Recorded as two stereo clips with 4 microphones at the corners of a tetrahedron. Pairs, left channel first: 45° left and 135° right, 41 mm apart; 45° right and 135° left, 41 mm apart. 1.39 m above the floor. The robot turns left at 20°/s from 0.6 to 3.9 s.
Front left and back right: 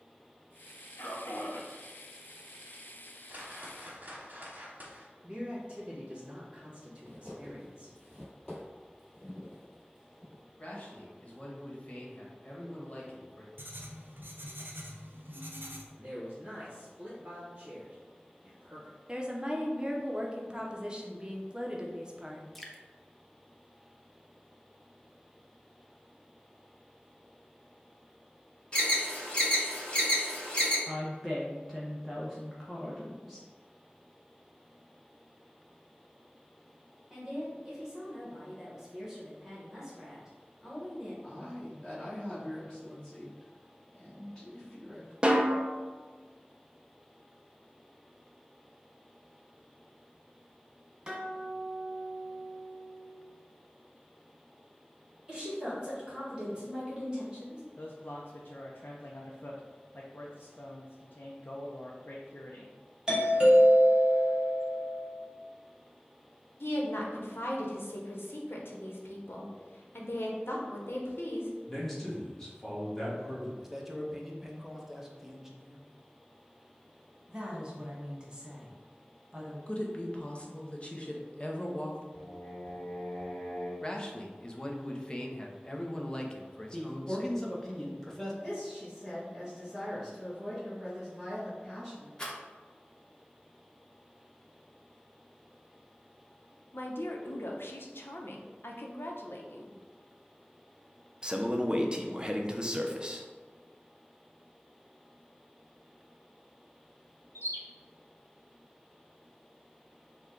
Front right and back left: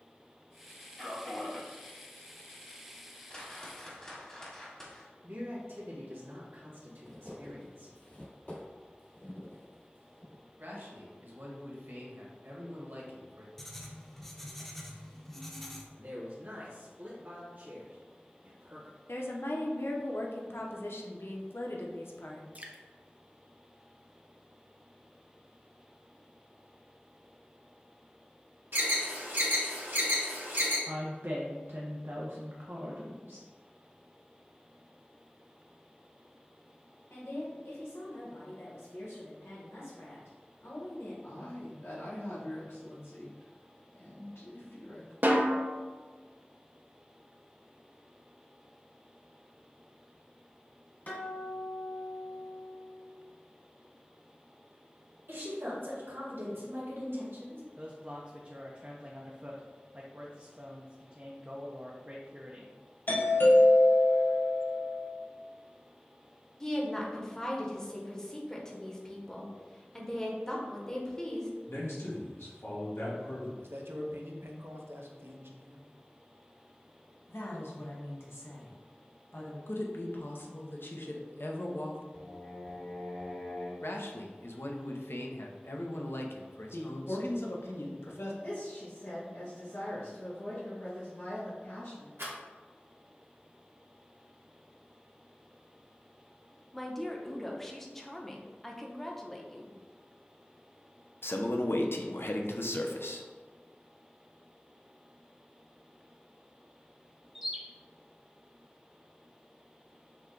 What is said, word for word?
Mere activity does not constitute experience. Rashni is one who would fain have everyone like him for him. There was nice split-bottom chairs. Perfect. There's a mighty miracle working proposition being floated at these parties. I beg ten thousand pardons. And then, if he saw nobody that was fiercer than Patty Muskrat, only then... Aye, that I have, Your Excellency. And if you're... If she felt such confidence in my good intentions... Those blocks which are trampling underfoot, like worthless stones, contain gold or great purity. He had not confided his sacred secret to these people, and they had thought what they pleased. Next to this followed that purpose. Is that your opinion, Pencroft? Asked the engineer. That is what I mean to say. But could it be possible that you should ever walk? Rashni is one who would fain have everyone like him for his the own organs of opinion profess. This, she said, as desirous to avoid her brother's violent passion. My dear Udo, she's charming. I congratulate you. Assemble an away team. We're heading to the surface.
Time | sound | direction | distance
1.0 | a man speaking | 40° left | 1.1 m
3.3 | a whoosh | 110° right | 1.1 m
5.2 | a man speaking | 160° left | 1.7 m
7.0 | footsteps | 30° left | 1.5 m
10.6 | a man speaking | 100° left | 1.2 m
13.6 | writing | 125° right | 0.6 m
15.9 | a man speaking | straight behind | 1.0 m
19.1 | a woman speaking | 65° right | 0.7 m
22.6 | dripping | 130° left | 0.6 m
28.7 | an alarm | 110° left | 1.7 m
30.9 | a woman speaking | 135° left | 0.6 m
37.1 | a woman speaking | 55° right | 1.3 m
41.2 | a woman speaking | 25° right | 1.8 m
45.2 | a snare drum | 165° left | 0.5 m
51.1 | a guitar | 65° right | 1.8 m
55.3 | a woman speaking | 160° left | 1.6 m
57.8 | a man speaking | 80° left | 0.5 m
63.1 | a doorbell | 65° right | 1.3 m
66.6 | a woman speaking | 30° left | 1.0 m
71.7 | a man speaking | 35° right | 1.6 m
73.6 | a man speaking | 145° left | 0.8 m
77.3 | a woman speaking | 65° right | 1.5 m
79.7 | a woman speaking | 15° right | 0.7 m
82.1 | singing | 15° left | 1.4 m
83.8 | a man speaking | 25° right | 0.7 m
86.7 | a man speaking | 35° right | 0.9 m
88.4 | a woman speaking | 50° right | 2 m
92.2 | a rattle | 115° left | 1.1 m
96.7 | a woman speaking | 40° left | 0.7 m
101.2 | a man speaking | 65° right | 0.6 m
107.3 | a bird | 55° left | 0.9 m